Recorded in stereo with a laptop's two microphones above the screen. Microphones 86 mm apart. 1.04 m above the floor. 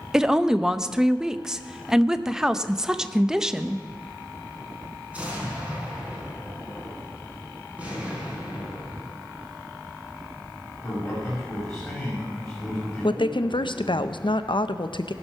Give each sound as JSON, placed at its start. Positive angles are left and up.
{"t": 0.1, "sound": "a woman speaking", "side_deg": -10, "distance_m": 0.7}
{"t": 5.1, "sound": "an explosion", "side_deg": -20, "distance_m": 3.5}
{"t": 10.8, "sound": "a man speaking", "side_deg": 0, "distance_m": 5.5}
{"t": 13.0, "sound": "a woman speaking", "side_deg": 75, "distance_m": 0.5}